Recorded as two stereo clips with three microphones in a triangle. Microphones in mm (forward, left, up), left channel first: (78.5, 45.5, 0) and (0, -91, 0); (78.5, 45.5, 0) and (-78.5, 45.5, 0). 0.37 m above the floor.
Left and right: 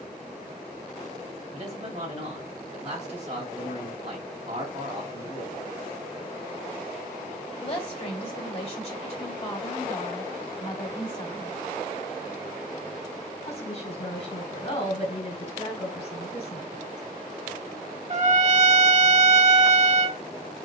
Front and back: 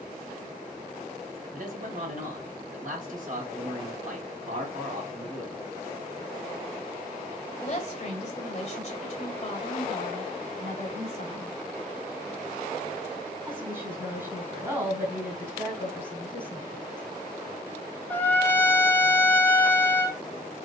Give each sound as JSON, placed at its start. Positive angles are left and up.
{"t": 1.5, "sound": "a man speaking", "azimuth_deg": -175, "distance_m": 2.0}
{"t": 7.6, "sound": "a woman speaking", "azimuth_deg": 25, "distance_m": 1.6}
{"t": 13.5, "sound": "a woman speaking", "azimuth_deg": 105, "distance_m": 3.0}
{"t": 18.1, "sound": "a trumpet", "azimuth_deg": -75, "distance_m": 0.6}